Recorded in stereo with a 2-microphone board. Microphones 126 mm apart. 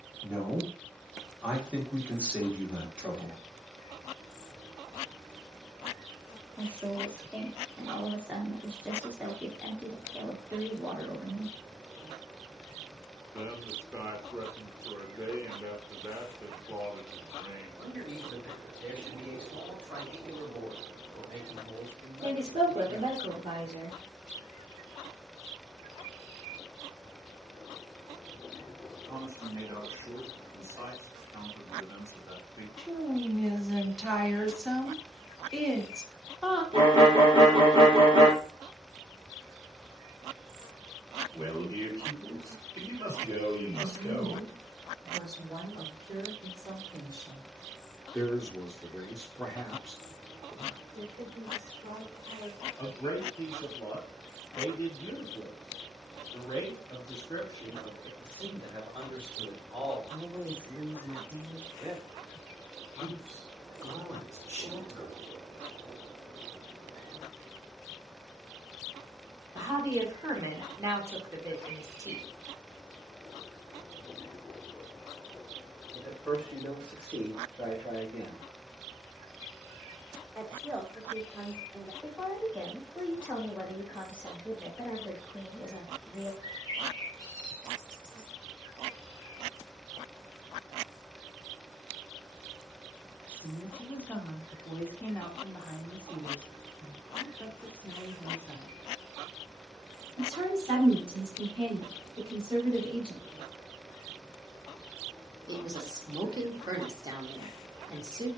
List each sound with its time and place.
0.2 s a man speaking: 10° right (ahead or behind), 1.1 m
6.6 s a woman speaking: 10° right (ahead or behind), 0.7 m
13.3 s a man speaking: 20° right (ahead or behind), 0.9 m
17.8 s a man speaking: 20° right (ahead or behind), 2.5 m
22.2 s a woman speaking: 50° right (ahead or behind), 1.1 m
29.1 s a man speaking: 25° right (ahead or behind), 1.1 m
32.8 s a woman speaking: 5° left (ahead or behind), 0.8 m
36.7 s a violin: 45° right (ahead or behind), 2.0 m
41.3 s a man speaking: 30° right (ahead or behind), 2.5 m
43.8 s a woman speaking: 40° right (ahead or behind), 1.8 m
48.1 s a man speaking: 5° left (ahead or behind), 0.7 m
51.0 s a woman speaking: 55° right (ahead or behind), 1.3 m
52.8 s a man speaking: 30° left (ahead or behind), 1.0 m
58.2 s a man speaking: 45° right (ahead or behind), 1.6 m
60.1 s a woman speaking: 15° right (ahead or behind), 0.7 m
63.0 s a man speaking: 5° left (ahead or behind), 1.7 m
69.5 s a woman speaking: 25° right (ahead or behind), 1.1 m
75.9 s a man speaking: 10° right (ahead or behind), 2 m
80.3 s a woman speaking: 15° right (ahead or behind), 0.8 m
82.0 s a woman speaking: 5° right (ahead or behind), 2.5 m
86.4 s a bird: 40° right (ahead or behind), 1.6 m
93.3 s a woman speaking: 15° left (ahead or behind), 0.7 m
100.2 s a woman speaking: 45° right (ahead or behind), 1.4 m
105.5 s a woman speaking: 30° right (ahead or behind), 0.8 m